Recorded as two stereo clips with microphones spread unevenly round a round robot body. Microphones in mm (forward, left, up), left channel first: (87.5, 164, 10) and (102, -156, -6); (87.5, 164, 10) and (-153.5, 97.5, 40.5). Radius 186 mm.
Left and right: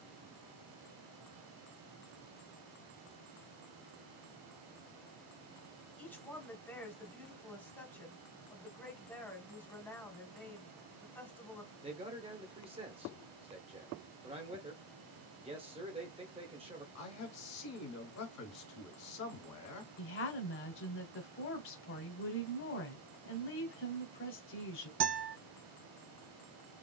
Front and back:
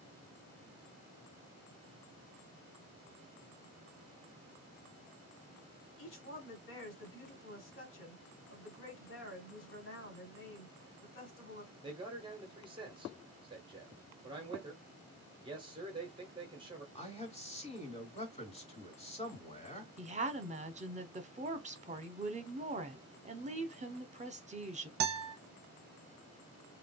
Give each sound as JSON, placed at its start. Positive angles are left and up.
{"t": 6.0, "sound": "a woman speaking", "azimuth_deg": 10, "distance_m": 1.8}
{"t": 11.8, "sound": "a man speaking", "azimuth_deg": -105, "distance_m": 1.1}
{"t": 16.9, "sound": "a man speaking", "azimuth_deg": 70, "distance_m": 2.5}
{"t": 20.0, "sound": "a woman speaking", "azimuth_deg": 135, "distance_m": 1.1}
{"t": 25.0, "sound": "a guitar", "azimuth_deg": -140, "distance_m": 0.5}